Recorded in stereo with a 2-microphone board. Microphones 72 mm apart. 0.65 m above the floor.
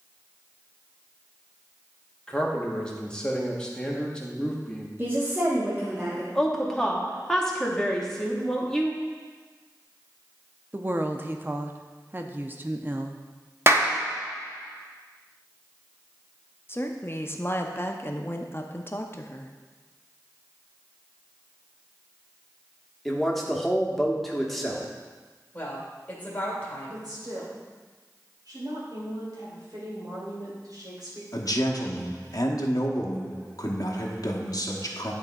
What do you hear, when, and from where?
2.3 s a man speaking: 10° left (ahead or behind), 1.0 m
5.0 s a woman speaking: 35° right (ahead or behind), 1.4 m
6.3 s a woman speaking: 10° left (ahead or behind), 1.1 m
10.7 s a woman speaking: 30° right (ahead or behind), 0.5 m
13.7 s a clap: 40° right (ahead or behind), 0.9 m
16.7 s a woman speaking: 30° left (ahead or behind), 0.5 m
23.1 s a man speaking: centre (ahead or behind), 1.1 m
25.5 s a woman speaking: 25° left (ahead or behind), 2 m
26.9 s a woman speaking: 65° right (ahead or behind), 2.5 m
31.3 s a man speaking: 55° left (ahead or behind), 0.9 m